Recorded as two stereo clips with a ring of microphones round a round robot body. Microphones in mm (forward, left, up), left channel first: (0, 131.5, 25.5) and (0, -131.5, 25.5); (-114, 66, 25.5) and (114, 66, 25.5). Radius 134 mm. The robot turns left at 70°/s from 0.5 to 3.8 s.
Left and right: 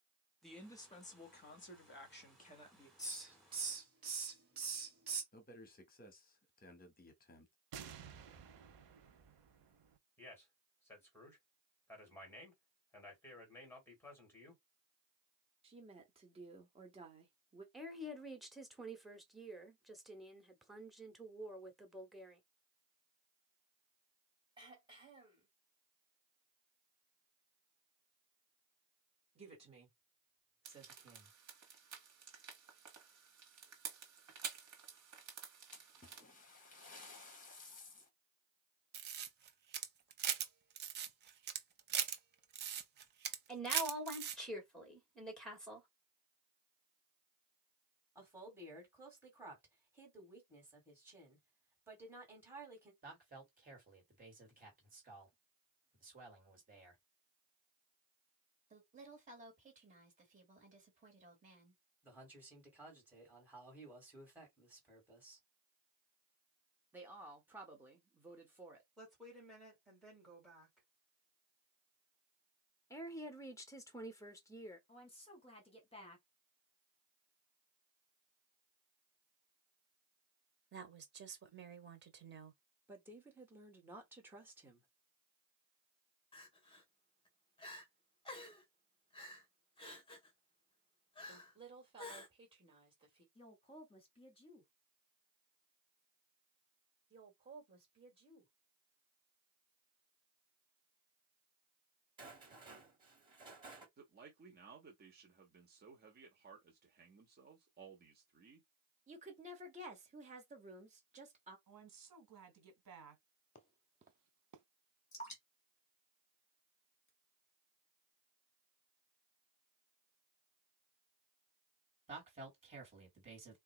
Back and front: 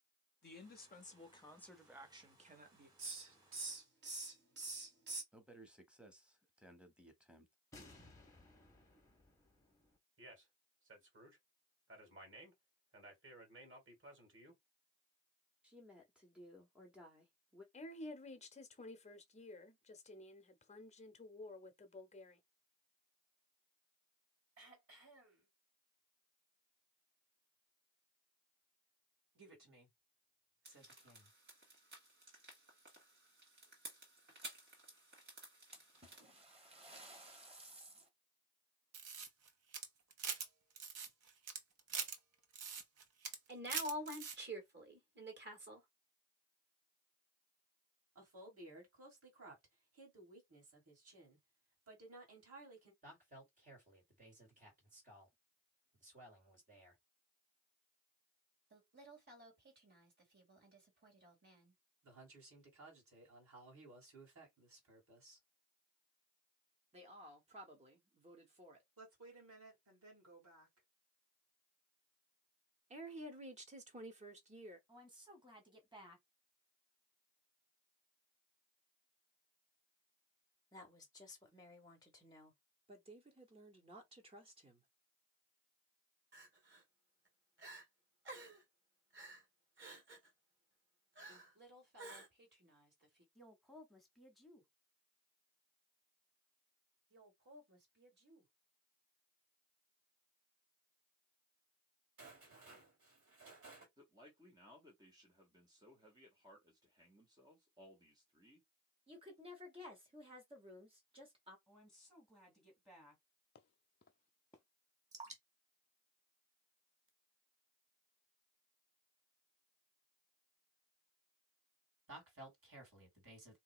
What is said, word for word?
The indispensable concert of action cannot be... No better success attended the attempt. Yes, said Scrooge. That is my name, and I fear it may not be pleasant to you. She meant to do or die. Ere he had reached his twenty-first year, Justinian had plunged into war with the Bulgarians. Give it to me, said the king. And now all went cheerfully in the castle. A full beard, closely cropped, hid the weakness of his chin, but did not entirely con- Doc felt carefully at the base of the captain's skull. The swelling was there. The little fellow patronized the feeble and disappointed old man. The hunter seemed to cogitate on how he was to effect this purpose. They all, probably, voted for it. Let's wait a minute and then go back. Ere he had reached his twenty-first year. Oh, I'm so glad to get back. That was just what Mary wanted to know. But David had learned not to trust him. The little fellow patronized the feet. The old cove must be a Jew. The old cove must be a Jew. Is it likely now that they should have been so heavy at heart as to hang themselves, all these three? You could never guess who has the rooms just up. Oh, I'm so glad to get back. Doc felt carefully at the base of...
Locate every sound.
0.4 s a man speaking: straight behind, 1.2 m; by 2.9 s 10° left, 1.2 m
3.0 s a hiss: 15° left, 1.4 m; by 5.2 s 40° right, 1.4 m
5.3 s a man speaking: 85° left, 0.9 m
7.7 s an explosion: 100° right, 0.7 m
10.2 s a man speaking: 10° left, 2 m
15.6 s a woman speaking: 80° right, 1.0 m
17.7 s a woman speaking: straight behind, 0.8 m
24.6 s throat clearing: 20° right, 2.5 m
29.4 s a woman speaking: 25° right, 2.5 m
30.6 s frying: 55° right, 1.5 m
35.7 s a splash: 50° left, 1.1 m
38.9 s a camera shutter: 35° right, 0.6 m
43.5 s a woman speaking: 5° left, 1.9 m
48.1 s a woman speaking: 10° right, 2 m
53.0 s a man speaking: 45° right, 1.8 m
58.7 s a woman speaking: 35° right, 2 m
62.0 s a man speaking: 5° right, 2 m
66.9 s a man speaking: 15° right, 1.0 m
69.0 s a woman speaking: straight ahead, 1.8 m
72.9 s a woman speaking: 20° left, 0.8 m
74.9 s a woman speaking: 45° left, 1.5 m
80.7 s a woman speaking: 110° right, 1.1 m
82.9 s a woman speaking: 20° right, 1.1 m
86.3 s crying: 20° left, 1.2 m
91.3 s a woman speaking: 25° right, 2 m
93.3 s a woman speaking: 90° left, 1.2 m
97.1 s a woman speaking: 30° right, 2.0 m
102.2 s a rattle: 20° right, 2 m
104.0 s a man speaking: 65° right, 1.0 m
109.1 s a woman speaking: 50° right, 1.2 m
111.7 s a woman speaking: 90° right, 1.7 m
113.5 s footsteps: 145° left, 0.6 m; by 114.7 s 100° right, 0.9 m
115.1 s dripping: 40° left, 1.7 m
122.1 s a man speaking: 25° right, 2 m